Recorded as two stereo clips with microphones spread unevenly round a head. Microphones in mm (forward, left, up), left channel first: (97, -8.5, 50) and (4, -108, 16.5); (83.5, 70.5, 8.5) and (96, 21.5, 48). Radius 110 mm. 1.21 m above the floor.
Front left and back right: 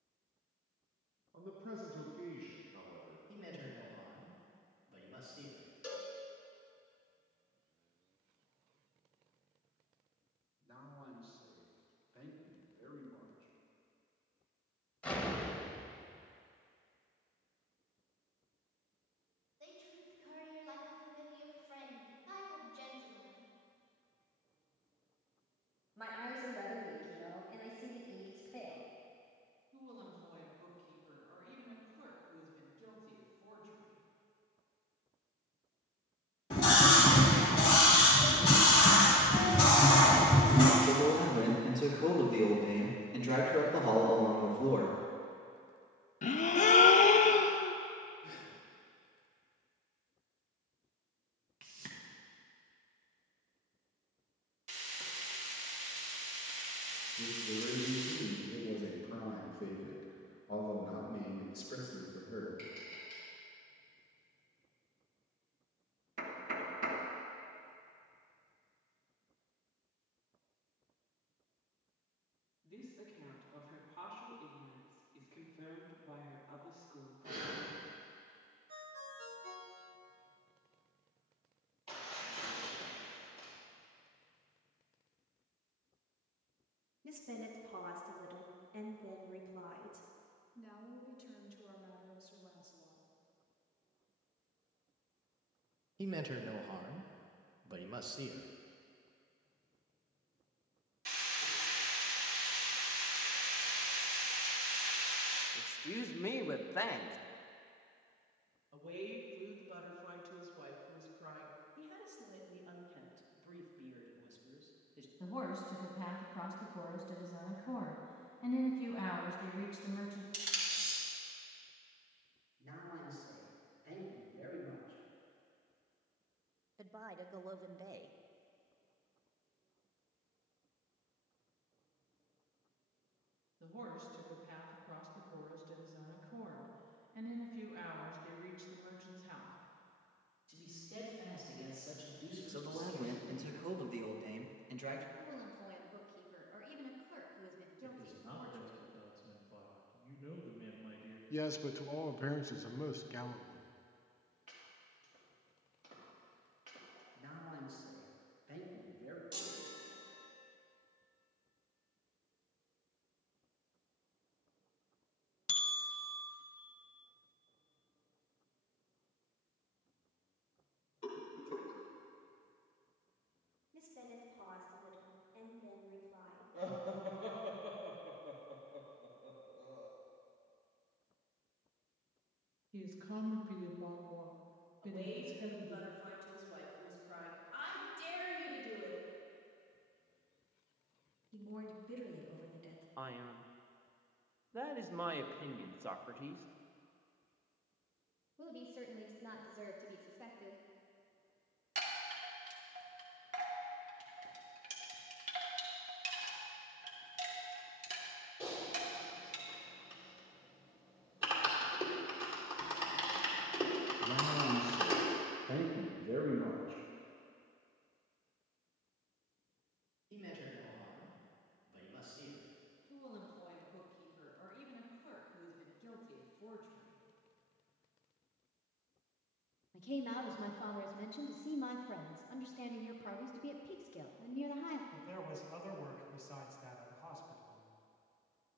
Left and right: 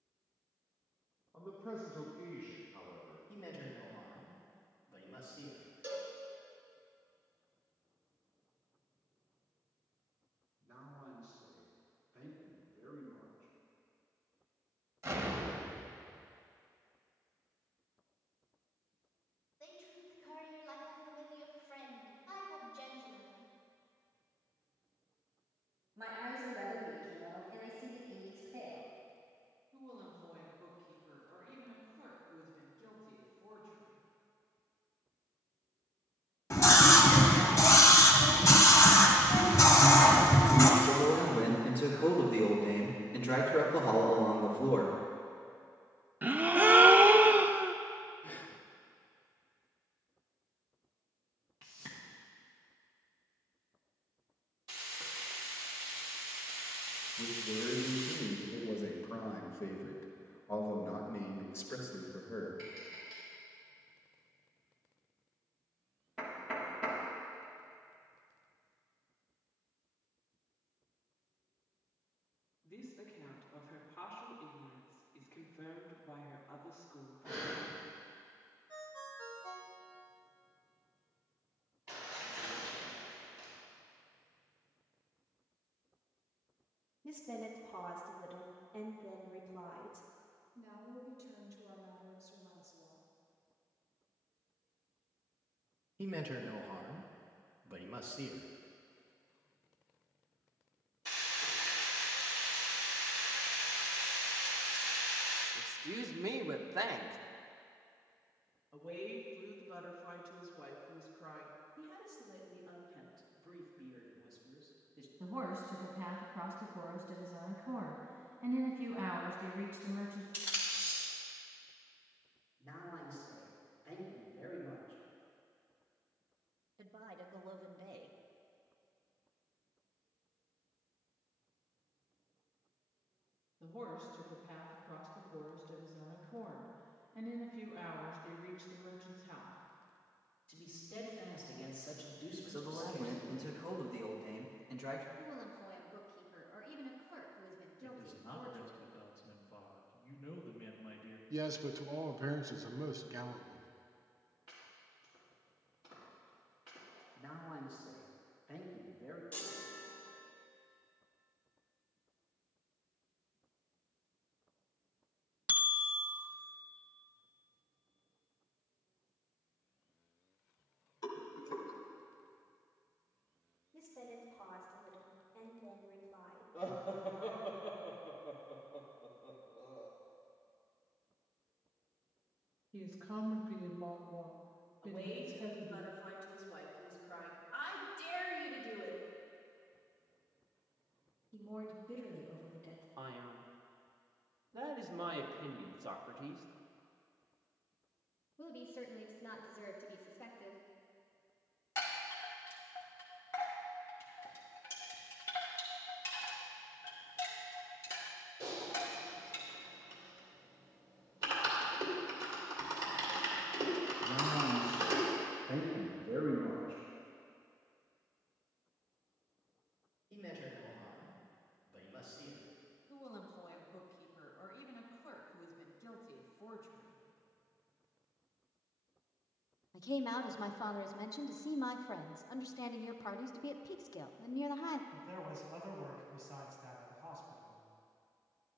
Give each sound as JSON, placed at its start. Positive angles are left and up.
{"t": 1.3, "sound": "a man speaking", "azimuth_deg": -155, "distance_m": 1.1}
{"t": 3.3, "sound": "a man speaking", "azimuth_deg": 175, "distance_m": 2.0}
{"t": 5.8, "sound": "a cowbell", "azimuth_deg": -45, "distance_m": 3.0}
{"t": 10.6, "sound": "a man speaking", "azimuth_deg": -85, "distance_m": 3.0}
{"t": 15.0, "sound": "an explosion", "azimuth_deg": -40, "distance_m": 1.4}
{"t": 19.6, "sound": "a woman speaking", "azimuth_deg": 175, "distance_m": 3.5}
{"t": 26.0, "sound": "a woman speaking", "azimuth_deg": -45, "distance_m": 2.0}
{"t": 29.7, "sound": "a woman speaking", "azimuth_deg": -100, "distance_m": 2.5}
{"t": 36.5, "sound": "a scream", "azimuth_deg": 115, "distance_m": 2.0}
{"t": 40.8, "sound": "a man speaking", "azimuth_deg": 160, "distance_m": 1.6}
{"t": 46.2, "sound": "a gasp", "azimuth_deg": 10, "distance_m": 0.5}
{"t": 48.2, "sound": "breathing", "azimuth_deg": 80, "distance_m": 0.6}
{"t": 51.6, "sound": "a whoosh", "azimuth_deg": -115, "distance_m": 1.1}
{"t": 54.7, "sound": "frying", "azimuth_deg": -100, "distance_m": 1.9}
{"t": 57.2, "sound": "a man speaking", "azimuth_deg": 115, "distance_m": 1.5}
{"t": 62.6, "sound": "tapping", "azimuth_deg": -110, "distance_m": 4.0}
{"t": 66.2, "sound": "knocking", "azimuth_deg": -165, "distance_m": 0.9}
{"t": 72.6, "sound": "a woman speaking", "azimuth_deg": 170, "distance_m": 2.5}
{"t": 77.2, "sound": "breathing", "azimuth_deg": -145, "distance_m": 2.0}
{"t": 78.7, "sound": "a ringtone", "azimuth_deg": -165, "distance_m": 0.9}
{"t": 81.9, "sound": "tearing paper", "azimuth_deg": -90, "distance_m": 4.0}
{"t": 87.0, "sound": "a woman speaking", "azimuth_deg": -160, "distance_m": 1.3}
{"t": 90.5, "sound": "a woman speaking", "azimuth_deg": -50, "distance_m": 3.0}
{"t": 96.0, "sound": "a man speaking", "azimuth_deg": -165, "distance_m": 0.6}
{"t": 101.0, "sound": "frying", "azimuth_deg": -125, "distance_m": 2.5}
{"t": 105.5, "sound": "a woman speaking", "azimuth_deg": -35, "distance_m": 0.7}
{"t": 108.7, "sound": "a woman speaking", "azimuth_deg": -170, "distance_m": 1.3}
{"t": 111.8, "sound": "a woman speaking", "azimuth_deg": -100, "distance_m": 1.7}
{"t": 115.2, "sound": "a woman speaking", "azimuth_deg": -25, "distance_m": 1.3}
{"t": 120.3, "sound": "tape being pulled", "azimuth_deg": -145, "distance_m": 1.7}
{"t": 122.6, "sound": "a man speaking", "azimuth_deg": -170, "distance_m": 3.0}
{"t": 126.8, "sound": "a woman speaking", "azimuth_deg": -95, "distance_m": 0.6}
{"t": 133.6, "sound": "a woman speaking", "azimuth_deg": -130, "distance_m": 1.8}
{"t": 140.5, "sound": "a man speaking", "azimuth_deg": 170, "distance_m": 2.5}
{"t": 142.5, "sound": "a man speaking", "azimuth_deg": -110, "distance_m": 1.1}
{"t": 145.2, "sound": "a woman speaking", "azimuth_deg": -120, "distance_m": 1.7}
{"t": 147.8, "sound": "a man speaking", "azimuth_deg": 150, "distance_m": 0.9}
{"t": 151.3, "sound": "a man speaking", "azimuth_deg": -35, "distance_m": 0.6}
{"t": 154.5, "sound": "chopping", "azimuth_deg": -110, "distance_m": 2.5}
{"t": 157.2, "sound": "a man speaking", "azimuth_deg": -155, "distance_m": 1.6}
{"t": 159.3, "sound": "a chime", "azimuth_deg": -95, "distance_m": 0.8}
{"t": 165.5, "sound": "a bell", "azimuth_deg": 5, "distance_m": 0.5}
{"t": 171.0, "sound": "a rattle", "azimuth_deg": 95, "distance_m": 1.4}
{"t": 173.7, "sound": "a woman speaking", "azimuth_deg": -145, "distance_m": 3.0}
{"t": 176.5, "sound": "laughter", "azimuth_deg": 180, "distance_m": 2.0}
{"t": 182.7, "sound": "a woman speaking", "azimuth_deg": -140, "distance_m": 1.5}
{"t": 184.8, "sound": "a woman speaking", "azimuth_deg": 175, "distance_m": 2.0}
{"t": 191.3, "sound": "a woman speaking", "azimuth_deg": -145, "distance_m": 1.5}
{"t": 193.0, "sound": "a man speaking", "azimuth_deg": -65, "distance_m": 0.8}
{"t": 198.4, "sound": "a woman speaking", "azimuth_deg": 150, "distance_m": 0.8}
{"t": 201.8, "sound": "a chime", "azimuth_deg": -160, "distance_m": 0.8}
{"t": 208.4, "sound": "typing on a keyboard", "azimuth_deg": -65, "distance_m": 2.5}
{"t": 214.0, "sound": "a man speaking", "azimuth_deg": -105, "distance_m": 1.0}
{"t": 220.1, "sound": "a man speaking", "azimuth_deg": -125, "distance_m": 4.0}
{"t": 222.9, "sound": "a woman speaking", "azimuth_deg": 105, "distance_m": 1.4}
{"t": 229.7, "sound": "a woman speaking", "azimuth_deg": 105, "distance_m": 0.5}
{"t": 234.9, "sound": "a man speaking", "azimuth_deg": -60, "distance_m": 3.0}